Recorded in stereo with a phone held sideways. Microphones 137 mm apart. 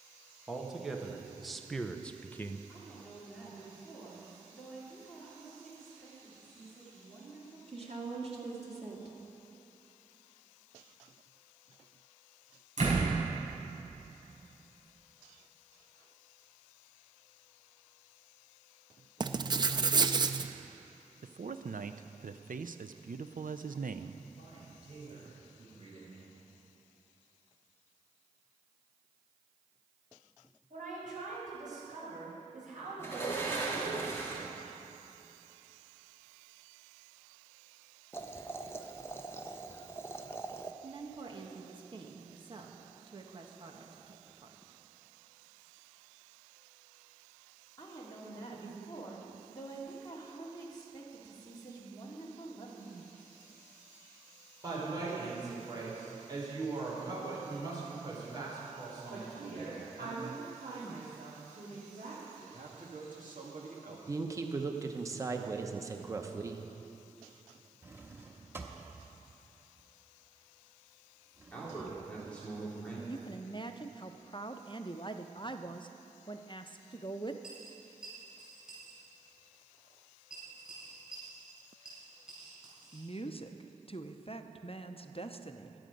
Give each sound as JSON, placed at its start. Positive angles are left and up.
{"t": 0.5, "sound": "a man speaking", "side_deg": -5, "distance_m": 1.7}
{"t": 2.7, "sound": "a woman speaking", "side_deg": 0, "distance_m": 2.5}
{"t": 7.7, "sound": "a woman speaking", "side_deg": -50, "distance_m": 2.5}
{"t": 12.8, "sound": "a door slam", "side_deg": -60, "distance_m": 5.5}
{"t": 19.2, "sound": "writing", "side_deg": -30, "distance_m": 0.5}
{"t": 21.2, "sound": "a man speaking", "side_deg": -75, "distance_m": 0.6}
{"t": 24.4, "sound": "a man speaking", "side_deg": -50, "distance_m": 5.5}
{"t": 30.7, "sound": "a woman speaking", "side_deg": -70, "distance_m": 5.5}
{"t": 33.0, "sound": "a sliding door", "side_deg": 20, "distance_m": 2.0}
{"t": 38.1, "sound": "boiling", "side_deg": 15, "distance_m": 0.6}
{"t": 40.8, "sound": "a woman speaking", "side_deg": -35, "distance_m": 1.5}
{"t": 47.8, "sound": "a woman speaking", "side_deg": 30, "distance_m": 2.5}
{"t": 54.6, "sound": "a woman speaking", "side_deg": -30, "distance_m": 4.0}
{"t": 59.1, "sound": "a woman speaking", "side_deg": -85, "distance_m": 2.5}
{"t": 62.4, "sound": "a man speaking", "side_deg": -70, "distance_m": 2.5}
{"t": 64.1, "sound": "a woman speaking", "side_deg": -20, "distance_m": 0.9}
{"t": 67.8, "sound": "a drawer", "side_deg": -15, "distance_m": 1.1}
{"t": 71.5, "sound": "a man speaking", "side_deg": 10, "distance_m": 3.0}
{"t": 73.1, "sound": "a woman speaking", "side_deg": 35, "distance_m": 0.6}
{"t": 77.4, "sound": "a dropped coin", "side_deg": -5, "distance_m": 5.0}
{"t": 82.9, "sound": "a woman speaking", "side_deg": 45, "distance_m": 0.6}